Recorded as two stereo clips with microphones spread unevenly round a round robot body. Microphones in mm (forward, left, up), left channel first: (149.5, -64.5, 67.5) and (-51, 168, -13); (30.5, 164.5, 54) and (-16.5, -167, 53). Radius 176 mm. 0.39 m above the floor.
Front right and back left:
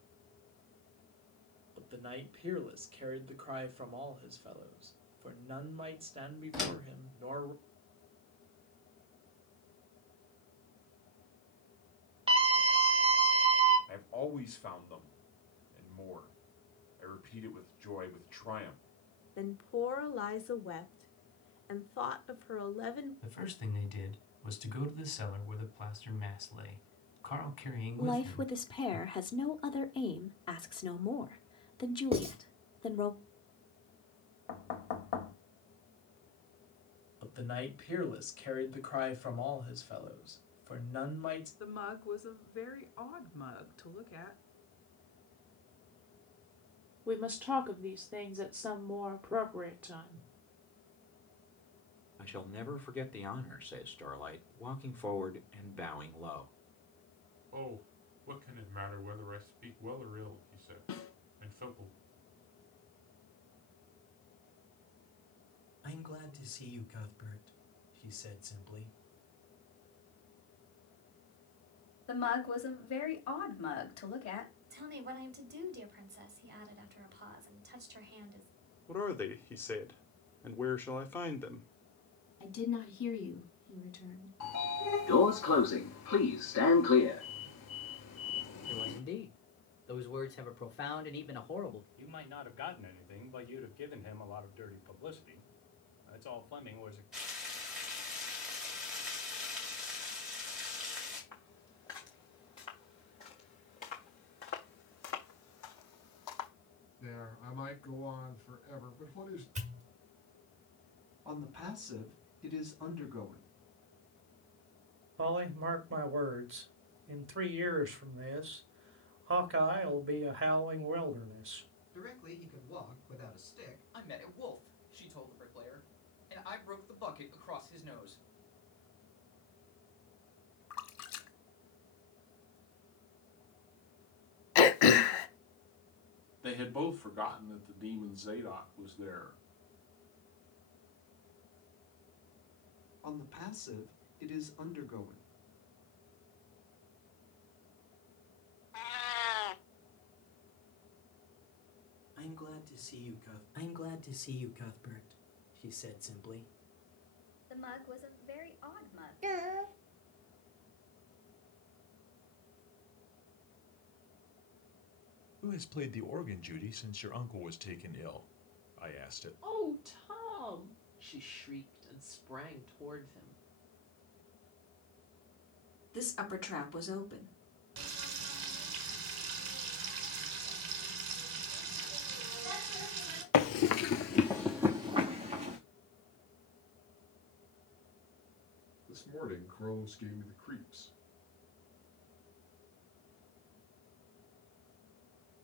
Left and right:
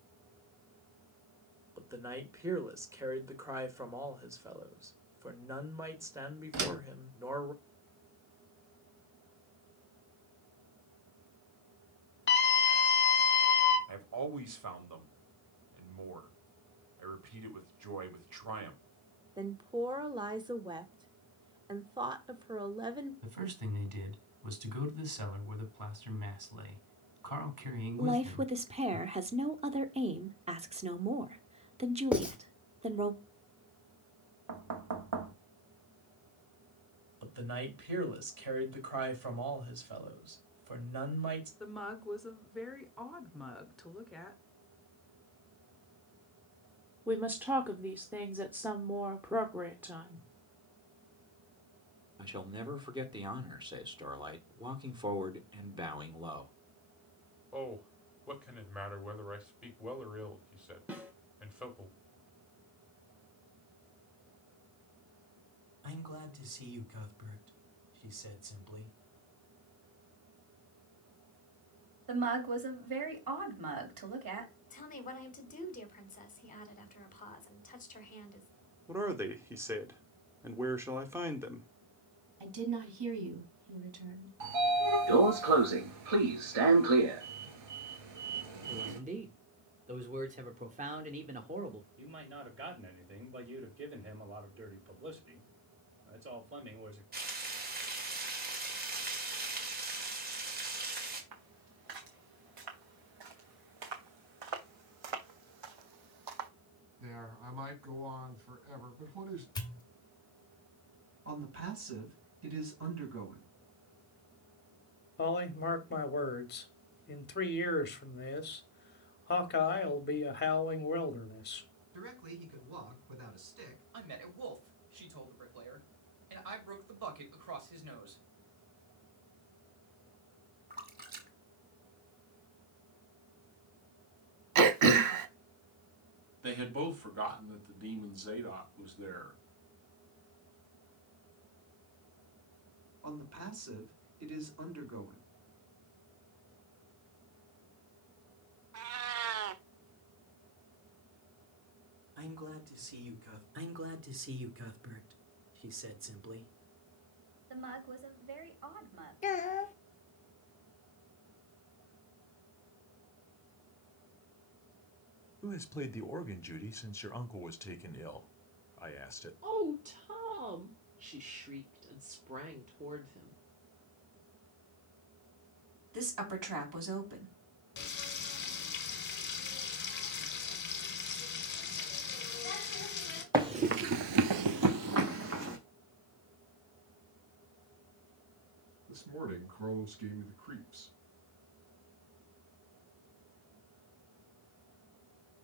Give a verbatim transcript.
But the knight peerless carried the cry from all his fellows, for none might stand before him, nor I've always found them, and more. I repeat it with joy, with triumph. Then poor Eliza wept, and thought of her eleven... The first thing they did was to go to the cellar where the plaster mass lay, Carl carrying with Life him. With this pair has no other aim, asks no more, than Juliet, than Ro... But the knight peerless carried the cry from all his fellows, for none might... The mug was a very odd mug to look at. We must talk of these things at some more appropriate time. I shall never forget the honor, says Starlight, walking forward and bowing low. Oh, what can it matter whether I speak well or ill, he said, and Philpel. I am glad to see you, Cuthbert, she said simply. The mug was a very odd mug to look at. Tell me what I am to do, dear princess, he added after a pause, and touched her hand as... What are they, he said, and where shall I find them? I did not hear you, he returned. Doors closing. Please stand clear. It was indeed. Those words have a profound and even a horrible... You might not have gotten anything, but you'd have given him a lot of dirty publicity. That's all Fleming was... There, I might go on forever, but what is... On the passive, it is undergoing. Polly, mark my words. In three years from this, Hawkeye will be a howling wilderness. Directly he could walk without a stick. I met a wolf, she told the bricklayer, and I broke the bucket across his nose. They had both forgotten that the demon Zadok was there. On the passive, it is undergoing. I am glad to see you, Cuth. I am glad to see you, Cuthbert, she said simply. The mug was a very odd mug. Uh. Who has played the organ, Judy, since your uncle was taken ill? I asked it. Oh, Tom! She shrieked and sprang towards him. This upper trap was open. This morning, Carlos gave me the creeps.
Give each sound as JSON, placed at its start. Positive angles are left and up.
{"t": 1.8, "sound": "a man speaking", "azimuth_deg": -175, "distance_m": 1.2}
{"t": 6.5, "sound": "a door slam", "azimuth_deg": -145, "distance_m": 2.0}
{"t": 12.3, "sound": "a scream", "azimuth_deg": 110, "distance_m": 1.0}
{"t": 13.9, "sound": "a man speaking", "azimuth_deg": -120, "distance_m": 1.8}
{"t": 19.4, "sound": "a woman speaking", "azimuth_deg": -40, "distance_m": 1.0}
{"t": 23.2, "sound": "a man speaking", "azimuth_deg": -75, "distance_m": 2.5}
{"t": 28.0, "sound": "a woman speaking", "azimuth_deg": -140, "distance_m": 0.9}
{"t": 32.1, "sound": "writing", "azimuth_deg": 175, "distance_m": 1.3}
{"t": 34.5, "sound": "knocking", "azimuth_deg": -70, "distance_m": 1.6}
{"t": 37.2, "sound": "a man speaking", "azimuth_deg": -90, "distance_m": 3.0}
{"t": 41.6, "sound": "a woman speaking", "azimuth_deg": -5, "distance_m": 1.3}
{"t": 47.1, "sound": "a woman speaking", "azimuth_deg": 180, "distance_m": 0.9}
{"t": 52.2, "sound": "a man speaking", "azimuth_deg": -160, "distance_m": 1.3}
{"t": 57.5, "sound": "a man speaking", "azimuth_deg": 175, "distance_m": 1.8}
{"t": 60.9, "sound": "a snare drum", "azimuth_deg": -15, "distance_m": 1.4}
{"t": 65.8, "sound": "a man speaking", "azimuth_deg": -80, "distance_m": 2.5}
{"t": 72.1, "sound": "a woman speaking", "azimuth_deg": -100, "distance_m": 2.5}
{"t": 74.7, "sound": "a woman speaking", "azimuth_deg": 140, "distance_m": 1.7}
{"t": 78.9, "sound": "a man speaking", "azimuth_deg": -165, "distance_m": 0.9}
{"t": 82.4, "sound": "a woman speaking", "azimuth_deg": -105, "distance_m": 4.0}
{"t": 84.4, "sound": "a sliding door", "azimuth_deg": -95, "distance_m": 1.5}
{"t": 88.7, "sound": "a man speaking", "azimuth_deg": -85, "distance_m": 1.2}
{"t": 92.0, "sound": "a man speaking", "azimuth_deg": -60, "distance_m": 1.9}
{"t": 97.1, "sound": "frying", "azimuth_deg": -155, "distance_m": 1.7}
{"t": 101.3, "sound": "footsteps", "azimuth_deg": -130, "distance_m": 3.0}
{"t": 107.0, "sound": "a man speaking", "azimuth_deg": -110, "distance_m": 5.0}
{"t": 109.5, "sound": "a pop", "azimuth_deg": 155, "distance_m": 1.5}
{"t": 111.2, "sound": "a man speaking", "azimuth_deg": -145, "distance_m": 4.0}
{"t": 115.2, "sound": "a man speaking", "azimuth_deg": 135, "distance_m": 1.3}
{"t": 121.9, "sound": "a man speaking", "azimuth_deg": -110, "distance_m": 5.0}
{"t": 123.9, "sound": "a man speaking", "azimuth_deg": -110, "distance_m": 2.5}
{"t": 130.7, "sound": "a splash", "azimuth_deg": -35, "distance_m": 1.7}
{"t": 134.6, "sound": "throat clearing", "azimuth_deg": -60, "distance_m": 0.8}
{"t": 136.4, "sound": "a man speaking", "azimuth_deg": -145, "distance_m": 2.5}
{"t": 143.0, "sound": "a man speaking", "azimuth_deg": -75, "distance_m": 2.0}
{"t": 148.7, "sound": "a cat meowing", "azimuth_deg": -60, "distance_m": 0.6}
{"t": 152.2, "sound": "a man speaking", "azimuth_deg": -110, "distance_m": 3.5}
{"t": 153.6, "sound": "a man speaking", "azimuth_deg": -115, "distance_m": 1.3}
{"t": 157.5, "sound": "a woman speaking", "azimuth_deg": -80, "distance_m": 1.9}
{"t": 159.2, "sound": "a child speaking", "azimuth_deg": 135, "distance_m": 0.6}
{"t": 165.4, "sound": "a man speaking", "azimuth_deg": 10, "distance_m": 0.9}
{"t": 169.4, "sound": "a woman speaking", "azimuth_deg": -155, "distance_m": 1.1}
{"t": 175.9, "sound": "a woman speaking", "azimuth_deg": -110, "distance_m": 3.5}
{"t": 177.8, "sound": "frying", "azimuth_deg": 140, "distance_m": 1.3}
{"t": 183.3, "sound": "running footsteps", "azimuth_deg": -20, "distance_m": 0.9}
{"t": 188.9, "sound": "a man speaking", "azimuth_deg": -105, "distance_m": 4.5}